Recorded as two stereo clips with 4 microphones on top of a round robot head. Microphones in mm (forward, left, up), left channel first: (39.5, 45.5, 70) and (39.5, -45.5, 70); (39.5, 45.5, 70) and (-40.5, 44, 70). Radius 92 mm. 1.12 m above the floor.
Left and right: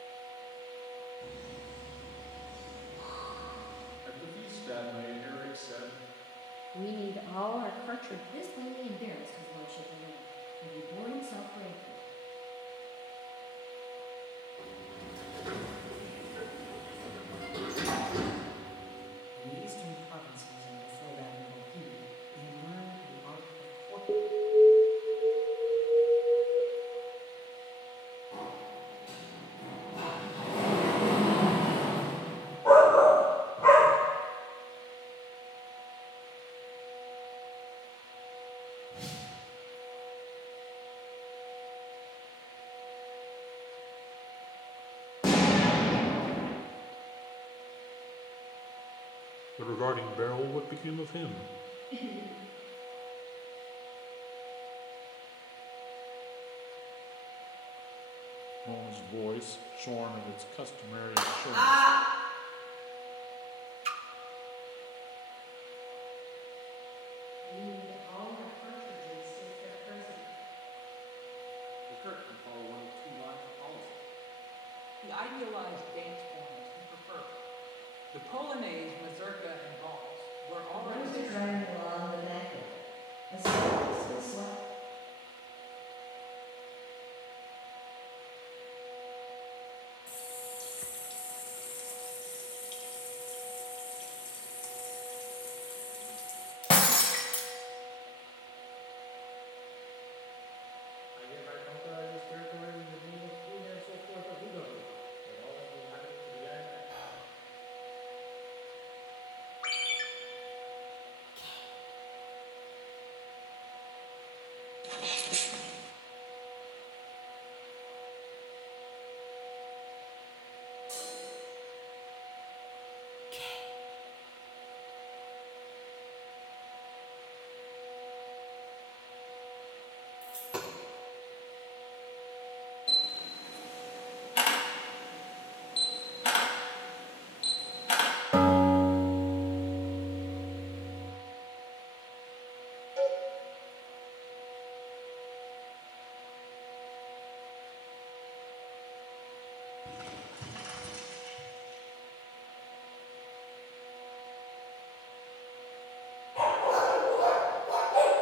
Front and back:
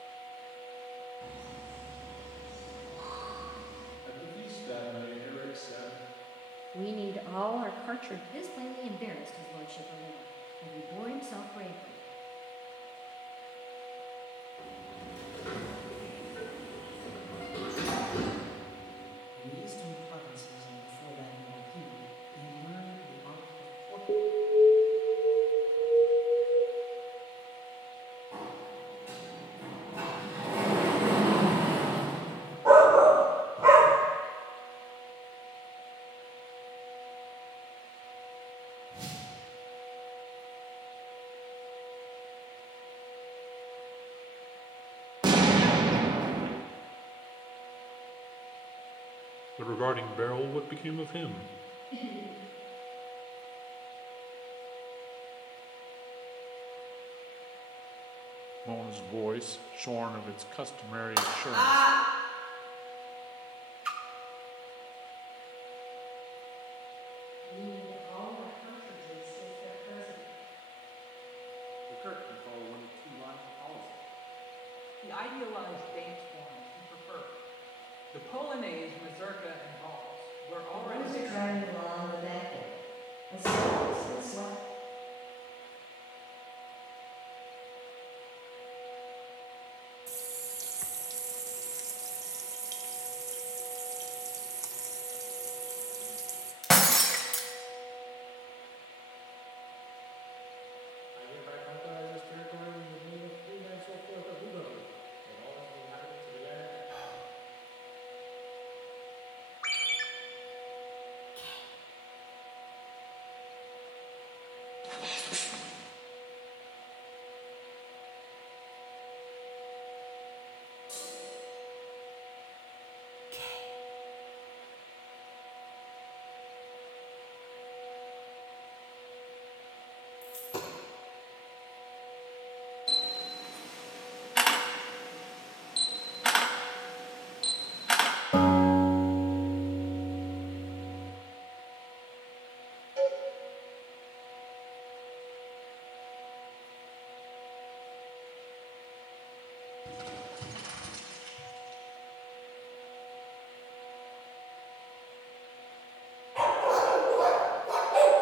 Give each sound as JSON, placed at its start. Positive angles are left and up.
{"t": 1.2, "sound": "laughter", "azimuth_deg": 115, "distance_m": 4.0}
{"t": 4.0, "sound": "a man speaking", "azimuth_deg": -25, "distance_m": 5.0}
{"t": 6.7, "sound": "a woman speaking", "azimuth_deg": 110, "distance_m": 0.8}
{"t": 8.3, "sound": "a woman speaking", "azimuth_deg": 80, "distance_m": 1.0}
{"t": 14.6, "sound": "a sliding door", "azimuth_deg": -50, "distance_m": 3.0}
{"t": 19.4, "sound": "a man speaking", "azimuth_deg": 25, "distance_m": 3.0}
{"t": 24.1, "sound": "an alarm", "azimuth_deg": 5, "distance_m": 1.4}
{"t": 28.3, "sound": "a sliding door", "azimuth_deg": 120, "distance_m": 5.5}
{"t": 32.6, "sound": "a shout", "azimuth_deg": 140, "distance_m": 1.1}
{"t": 38.9, "sound": "a whoosh", "azimuth_deg": 170, "distance_m": 3.5}
{"t": 45.2, "sound": "an explosion", "azimuth_deg": 150, "distance_m": 0.7}
{"t": 49.6, "sound": "a man speaking", "azimuth_deg": 65, "distance_m": 0.9}
{"t": 51.9, "sound": "laughter", "azimuth_deg": -10, "distance_m": 6.0}
{"t": 58.6, "sound": "a man speaking", "azimuth_deg": 100, "distance_m": 0.6}
{"t": 61.2, "sound": "a scream", "azimuth_deg": -145, "distance_m": 3.0}
{"t": 63.9, "sound": "a splash", "azimuth_deg": -100, "distance_m": 0.5}
{"t": 67.4, "sound": "a woman speaking", "azimuth_deg": 30, "distance_m": 6.0}
{"t": 71.9, "sound": "a man speaking", "azimuth_deg": -115, "distance_m": 1.7}
{"t": 75.0, "sound": "a woman speaking", "azimuth_deg": -70, "distance_m": 1.8}
{"t": 80.7, "sound": "a woman speaking", "azimuth_deg": 60, "distance_m": 5.5}
{"t": 83.5, "sound": "an explosion", "azimuth_deg": -60, "distance_m": 1.3}
{"t": 90.1, "sound": "a running tap", "azimuth_deg": 135, "distance_m": 0.6}
{"t": 96.6, "sound": "breaking glass", "azimuth_deg": 85, "distance_m": 1.2}
{"t": 101.2, "sound": "a man speaking", "azimuth_deg": 165, "distance_m": 3.0}
{"t": 106.9, "sound": "whispering", "azimuth_deg": -100, "distance_m": 2.5}
{"t": 109.6, "sound": "a ringtone", "azimuth_deg": 55, "distance_m": 0.8}
{"t": 111.4, "sound": "whispering", "azimuth_deg": 65, "distance_m": 1.5}
{"t": 114.8, "sound": "a sneeze", "azimuth_deg": -95, "distance_m": 0.6}
{"t": 120.9, "sound": "a chime", "azimuth_deg": -30, "distance_m": 4.0}
{"t": 123.3, "sound": "whispering", "azimuth_deg": 180, "distance_m": 0.7}
{"t": 130.2, "sound": "a dropped coin", "azimuth_deg": -15, "distance_m": 3.5}
{"t": 132.9, "sound": "a camera shutter", "azimuth_deg": 85, "distance_m": 1.1}
{"t": 138.3, "sound": "a guitar", "azimuth_deg": -35, "distance_m": 2.5}
{"t": 143.0, "sound": "a cowbell", "azimuth_deg": -140, "distance_m": 3.5}
{"t": 149.8, "sound": "crumpling", "azimuth_deg": -160, "distance_m": 5.0}
{"t": 156.3, "sound": "a dog barking", "azimuth_deg": 90, "distance_m": 5.0}